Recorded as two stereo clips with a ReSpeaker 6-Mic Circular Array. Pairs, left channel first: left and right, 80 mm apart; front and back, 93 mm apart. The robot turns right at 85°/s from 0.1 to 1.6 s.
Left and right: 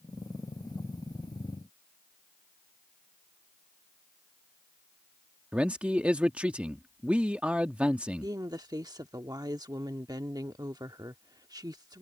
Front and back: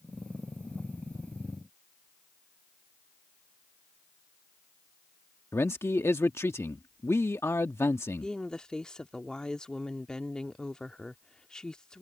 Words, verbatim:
Kerensky is retreating. We are advancing. Seeing the face of the wise woman bending over her, she threw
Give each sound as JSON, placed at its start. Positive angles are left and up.
{"t": 5.5, "sound": "a man speaking", "azimuth_deg": -30}
{"t": 8.2, "sound": "a woman speaking", "azimuth_deg": -80}